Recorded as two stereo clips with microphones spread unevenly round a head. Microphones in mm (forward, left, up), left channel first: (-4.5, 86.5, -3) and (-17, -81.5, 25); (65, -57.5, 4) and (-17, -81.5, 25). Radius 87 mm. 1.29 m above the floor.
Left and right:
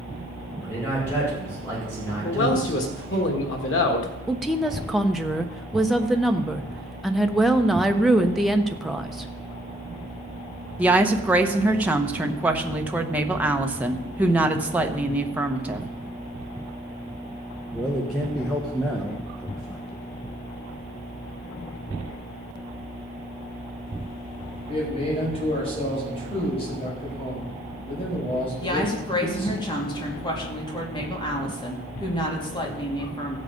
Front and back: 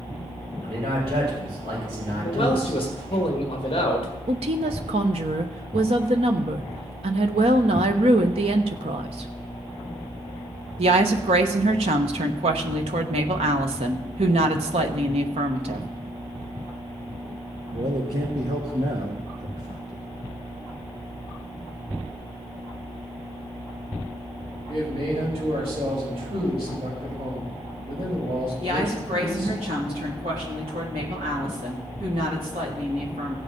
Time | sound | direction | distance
0.6 | a man speaking | 165° left | 6 m
2.2 | a man speaking | 70° left | 1.6 m
4.3 | a woman speaking | 170° left | 1.0 m
10.8 | a woman speaking | 175° right | 1.1 m
17.7 | a man speaking | 170° left | 1.2 m
24.7 | a man speaking | 145° left | 5.5 m
28.6 | a woman speaking | 150° left | 3 m